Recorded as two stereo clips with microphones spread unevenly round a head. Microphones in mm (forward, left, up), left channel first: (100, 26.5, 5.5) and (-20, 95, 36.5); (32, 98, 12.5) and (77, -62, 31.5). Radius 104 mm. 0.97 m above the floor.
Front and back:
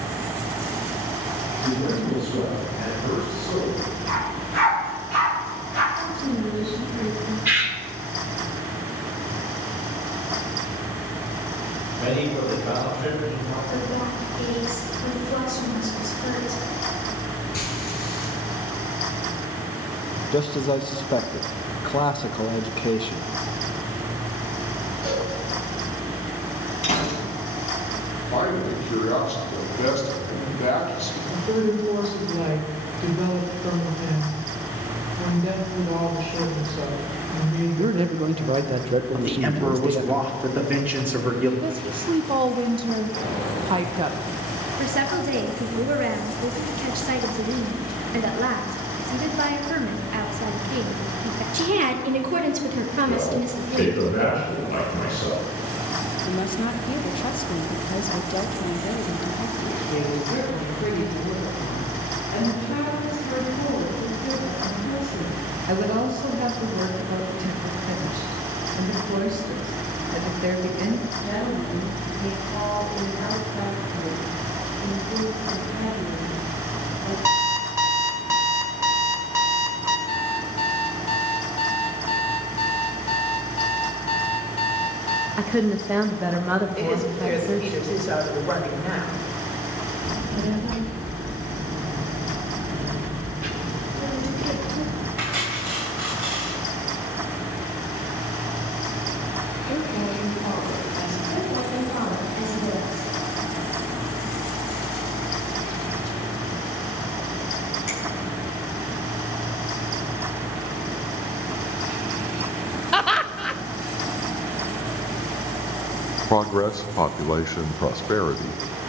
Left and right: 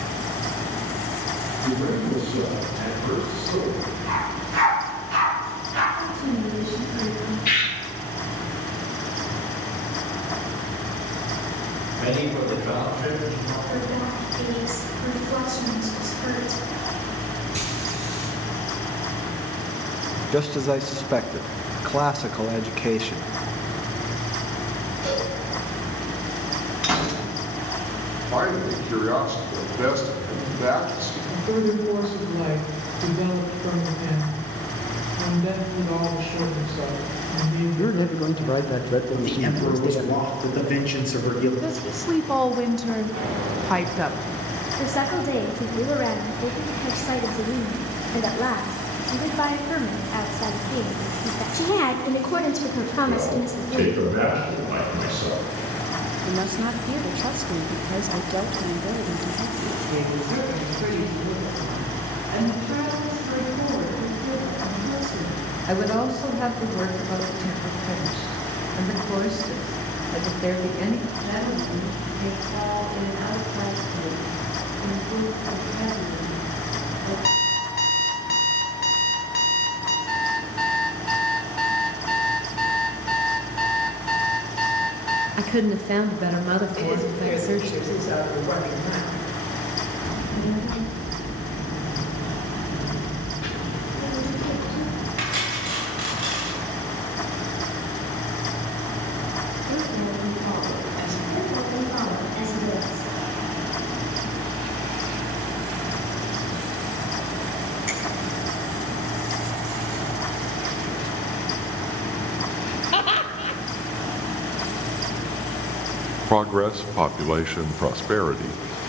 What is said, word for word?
Proverbial swat at first sold. Continuation open. Ready for the doctor? Upper back aches with flexor muscles hurt. Just as I suspected. Classical education. Finally, curiosity got the best of him, and that is the further force of life developed from within. When death had all assured himself, and made You're never going to ride that dreadful machine. The Emperor was wroth with the vengeance of Virgilius. Was he sleep all winter? Piped up. For several days he flew around, hoping to catch sight of Zelene, and at last, seated by a hermit outside the field, he found she had, in accordance with her promise against the take a bachelor like myself. You must not fear to trust me, because I doubt my ability to help you. They will certainly praise you at the time. And the child is her reward for favor and mercy. I would also have the work about the temple finished, and the cloisters, and if there be any gentlemen, may fall in an outcast group, in good companion. I couldn't have found a better mother for him if I searched it. It is out of the running now. Progress, population, prosperity.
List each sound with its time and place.
1.6 s a man speaking: 95° right, 4 m; by 4.0 s 70° right, 3 m
4.1 s a dog barking: 115° right, 6 m
5.9 s a woman speaking: 145° right, 5 m
7.5 s a bird: 75° left, 2.5 m
12.0 s a man speaking: 120° right, 5 m
13.7 s a woman speaking: 65° right, 5 m
17.5 s frying: 30° right, 3.5 m
20.3 s a man speaking: 15° left, 0.7 m
25.0 s a cowbell: 130° right, 6 m
26.8 s a gunshot: 10° left, 5.5 m
28.3 s a man speaking: straight ahead, 3 m
31.3 s a woman speaking: 140° right, 2.5 m
37.8 s a man speaking: 120° left, 0.7 m
39.1 s a man speaking: 70° left, 2 m
41.6 s a woman speaking: 175° right, 0.7 m
43.1 s an explosion: 90° right, 3 m
44.8 s a woman speaking: 175° left, 1.2 m
51.5 s a woman speaking: 165° left, 1.1 m
53.1 s a man speaking: 60° right, 3.5 m
56.2 s a woman speaking: 15° right, 1.0 m
59.9 s a woman speaking: 70° right, 2 m
65.7 s a woman speaking: 165° right, 1.6 m
71.1 s a woman speaking: 105° right, 6 m
77.2 s an alarm clock: 85° left, 2.5 m
80.1 s an alarm clock: 20° left, 1.8 m
85.4 s a woman speaking: 120° right, 0.8 m
86.8 s a woman speaking: 60° left, 3.5 m
90.0 s a child speaking: 120° left, 1.4 m
95.2 s cutlery clinking: 130° right, 2.5 m
99.7 s a woman speaking: 90° right, 2.0 m
101.3 s a woman speaking: 90° right, 6 m
107.9 s a finger snap: 5° left, 6 m
112.9 s laughter: 55° left, 1.0 m
116.3 s a man speaking: 15° left, 0.6 m